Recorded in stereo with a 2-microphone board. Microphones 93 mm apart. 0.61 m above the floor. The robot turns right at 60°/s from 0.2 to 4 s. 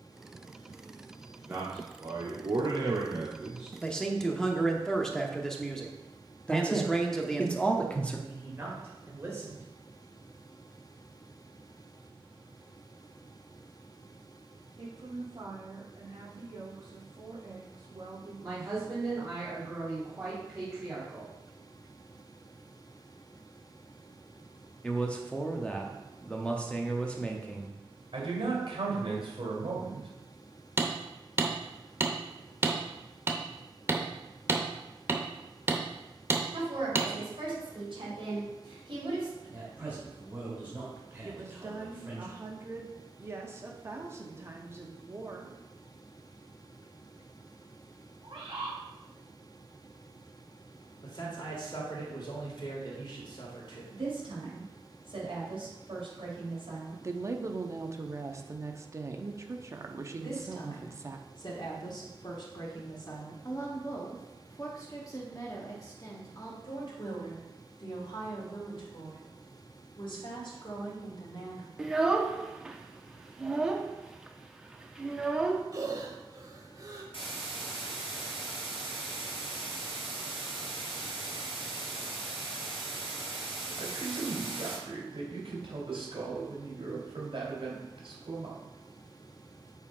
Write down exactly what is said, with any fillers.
not by ordinary methods. They seem to hunger and thirst after this music. That's and the it. strains of the It's all that concern me. He knocked and listened. Take from the fire and add the yolks of four eggs well beaten. My husband and I are growing quite patriarchal. It was for that the mustanger was making. I do not countenance for a moment before his first speech had been, he would have. At present, the world does not prepare. It was done a hundred, yes, a thousand times in war. But since I suffered, it was only fair that he should suffer too. This time, said Athos, first breaking the silence. They laid little Nell to rest the next day in the churchyard where she herself had sat, said Athos, first breaking the silence. Along both, forked strips of meadow extend on George Wilder, the Ohio village boy, was fast growing into manhood. No, no, no. I presume, Doctor, that you can tell the skull of the Negro from that event at Esquimalt.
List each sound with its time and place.
1.5 s a man speaking: 160° right, 1.1 m; by 3.7 s 25° right, 1.1 m
3.8 s a man speaking: 15° left (ahead or behind), 0.9 m; by 7.5 s 5° left (ahead or behind), 0.9 m
6.5 s a man speaking: 10° left (ahead or behind), 0.9 m
8.3 s a man speaking: 25° right (ahead or behind), 2.5 m
14.8 s a woman speaking: 50° right (ahead or behind), 3.5 m
18.4 s a woman speaking: 30° right (ahead or behind), 2 m
24.8 s a man speaking: 10° left (ahead or behind), 0.8 m
28.1 s a man speaking: 70° right (ahead or behind), 2.5 m
30.8 s hammering: 25° right (ahead or behind), 0.8 m
36.5 s a woman speaking: 65° right (ahead or behind), 3 m
39.4 s a man speaking: 20° right (ahead or behind), 3 m
41.2 s a woman speaking: 30° right (ahead or behind), 1.1 m
48.2 s a bird: 70° right (ahead or behind), 3.5 m
51.0 s a man speaking: 55° left (ahead or behind), 2 m
53.9 s a woman speaking: 65° right (ahead or behind), 2.5 m
57.0 s a woman speaking: 30° right (ahead or behind), 0.6 m
60.2 s a woman speaking: 50° left (ahead or behind), 1.7 m
63.5 s a woman speaking: 35° left (ahead or behind), 0.9 m
66.6 s a woman speaking: 60° left (ahead or behind), 2.5 m
71.8 s a child speaking: 5° right (ahead or behind), 0.5 m
75.7 s breathing: 40° right (ahead or behind), 1.2 m
77.1 s a hiss: 75° left (ahead or behind), 3 m
83.8 s a man speaking: 70° right (ahead or behind), 3 m